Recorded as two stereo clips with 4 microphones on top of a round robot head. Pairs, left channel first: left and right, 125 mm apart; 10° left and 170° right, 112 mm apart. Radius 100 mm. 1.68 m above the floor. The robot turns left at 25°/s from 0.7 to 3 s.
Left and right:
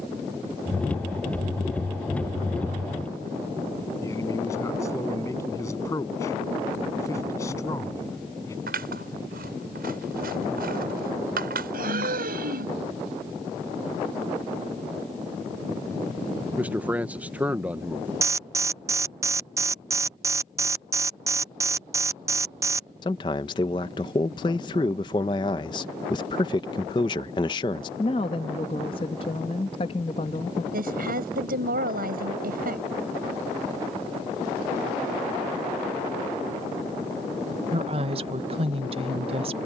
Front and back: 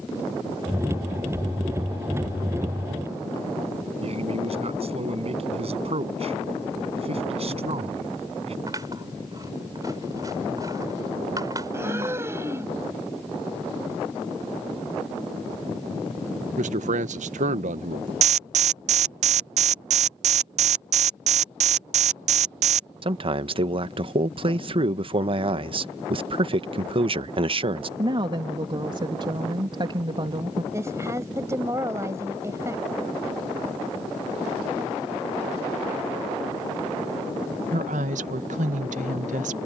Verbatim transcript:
The enemy was not slow in making his approach. Fifty strong. Mister Francis turned on him. Sometimes they will act a whole play through before my eyes, with perfect composure and assurance. Now then, little girl, said the gentleman, tucking the bundle. This has the demoralizing effect. Her eyes were clinging to him desperately.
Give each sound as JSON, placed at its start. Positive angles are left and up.
{"t": 4.0, "sound": "a man speaking", "azimuth_deg": 160}
{"t": 8.7, "sound": "scissors", "azimuth_deg": -100}
{"t": 11.7, "sound": "breathing", "azimuth_deg": -95}
{"t": 16.6, "sound": "a man speaking", "azimuth_deg": -170}
{"t": 18.2, "sound": "an alarm", "azimuth_deg": -160}
{"t": 23.0, "sound": "a man speaking", "azimuth_deg": 155}
{"t": 28.0, "sound": "a woman speaking", "azimuth_deg": 145}
{"t": 30.7, "sound": "a woman speaking", "azimuth_deg": -95}
{"t": 37.7, "sound": "a woman speaking", "azimuth_deg": -145}